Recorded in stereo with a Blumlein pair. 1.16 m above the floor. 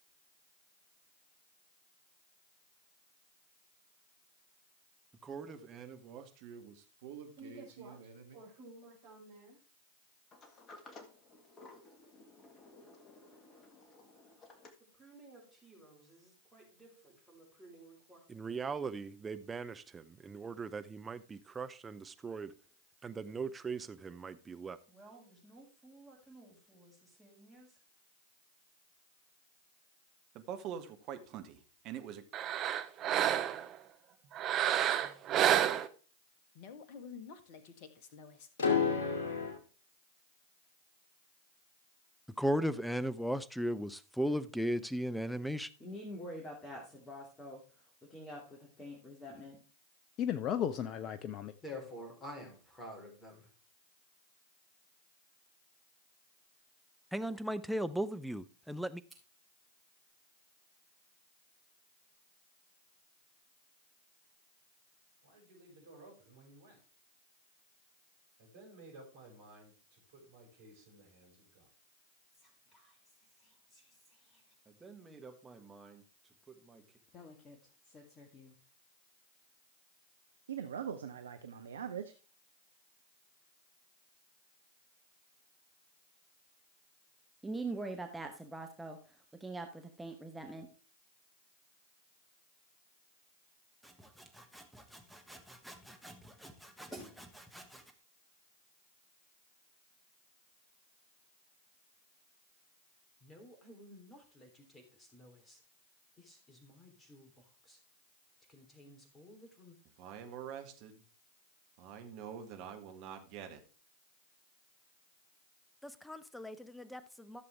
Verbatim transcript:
The court of Anne of Austria was full of gaiety and enemy. Or who marked on there? The pruning of tea roses is quite different from the pruning required. In reality, they banished him in order that he might be crushed and destroyed, and that no trace of him might be left. Well, there's no fool like an old fool, as the saying is. The buffaloes were quite plenty, and it was a... No, I will not let you take this, Lois. The court of Anne of Austria was full of gaiety and animation. You needn't worry about that, said Roscoe, looking up with a faint resentment. Even Ruggles and I like him on the... Therefore, I am proud of them. Hang on to my tail, both of you, and let me... Why did you leave the door open when you went? I then made up my mind to put my case in the hands of God. Sometimes the things you say in... I then made up my mind to put my case... Delicate, said Sir Hugh. Even Ruggles and I like him on the average. You needn't worry about that, said Roscoe, looking up with a faint resentment. No, I will not let you take this, Lois. This is my jewel box. It contains all that rem- If I am arrested, I know that I will not get it. Thus constellated in the depths of mo-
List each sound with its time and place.
5.1 s a man speaking: 15° right, 1.4 m; by 8.4 s 70° right, 2 m
7.4 s a woman speaking: 50° right, 5 m
10.3 s a sliding door: 25° left, 1.7 m
14.8 s a woman speaking: 5° right, 5.5 m
18.3 s a man speaking: 15° right, 0.7 m
24.9 s a woman speaking: straight ahead, 6 m
30.4 s a man speaking: 40° right, 1.3 m
32.3 s breathing: 30° right, 0.8 m
36.5 s a woman speaking: 45° left, 1.5 m
38.6 s a piano: 60° left, 2.5 m
42.3 s a man speaking: straight ahead, 0.6 m
45.8 s a woman speaking: 15° left, 2.5 m
50.2 s a man speaking: 35° left, 0.5 m
51.6 s a man speaking: 10° left, 4 m
57.1 s a man speaking: straight ahead, 0.6 m
59.1 s scissors: 5° right, 5 m
65.2 s a man speaking: 65° right, 6.5 m
68.4 s a man speaking: 55° right, 6 m
72.3 s whispering: 20° left, 4.5 m
74.7 s a man speaking: 15° right, 1.7 m
77.1 s a woman speaking: 25° left, 1.8 m
80.5 s a man speaking: 65° right, 0.7 m
87.4 s a woman speaking: 10° right, 1.1 m
93.8 s sawing: straight ahead, 1.3 m
96.9 s a snare drum: straight ahead, 5.5 m
103.2 s a woman speaking: 15° left, 3.5 m
109.8 s a man speaking: 45° right, 1.7 m
115.8 s a woman speaking: 5° left, 0.7 m